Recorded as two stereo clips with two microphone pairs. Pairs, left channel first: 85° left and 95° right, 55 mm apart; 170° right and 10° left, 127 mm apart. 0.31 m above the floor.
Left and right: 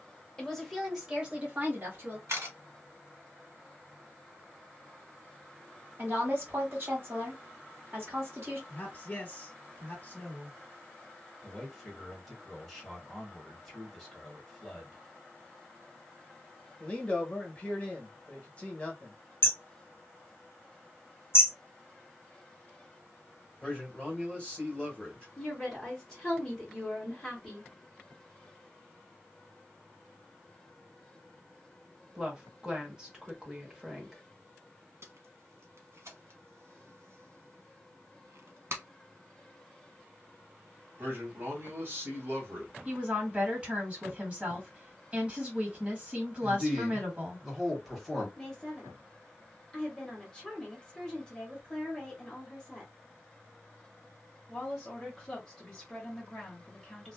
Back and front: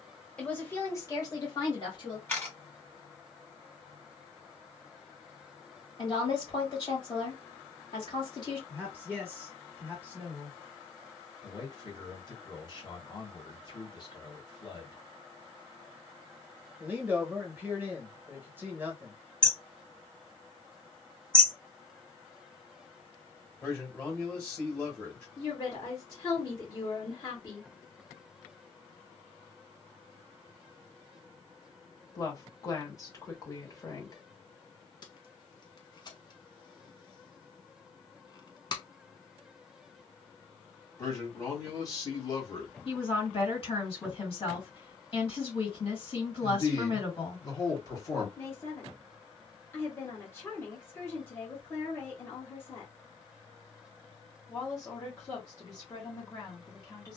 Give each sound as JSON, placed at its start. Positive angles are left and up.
{"t": 0.4, "sound": "a woman speaking", "azimuth_deg": 130, "distance_m": 0.9}
{"t": 2.3, "sound": "a camera shutter", "azimuth_deg": -95, "distance_m": 1.7}
{"t": 6.0, "sound": "a woman speaking", "azimuth_deg": -120, "distance_m": 1.6}
{"t": 8.7, "sound": "a man speaking", "azimuth_deg": 85, "distance_m": 1.6}
{"t": 11.4, "sound": "a man speaking", "azimuth_deg": 170, "distance_m": 1.5}
{"t": 16.8, "sound": "a man speaking", "azimuth_deg": 65, "distance_m": 0.9}
{"t": 19.4, "sound": "hammering", "azimuth_deg": 115, "distance_m": 0.8}
{"t": 23.6, "sound": "a man speaking", "azimuth_deg": 130, "distance_m": 1.6}
{"t": 25.4, "sound": "a woman speaking", "azimuth_deg": 175, "distance_m": 1.3}
{"t": 32.1, "sound": "a woman speaking", "azimuth_deg": -155, "distance_m": 1.0}
{"t": 35.0, "sound": "tape being pulled", "azimuth_deg": -115, "distance_m": 0.8}
{"t": 41.0, "sound": "a man speaking", "azimuth_deg": -120, "distance_m": 1.6}
{"t": 42.9, "sound": "a woman speaking", "azimuth_deg": -155, "distance_m": 2.0}
{"t": 46.4, "sound": "a man speaking", "azimuth_deg": 175, "distance_m": 1.2}
{"t": 48.4, "sound": "a woman speaking", "azimuth_deg": 150, "distance_m": 1.0}
{"t": 54.5, "sound": "a woman speaking", "azimuth_deg": 180, "distance_m": 1.1}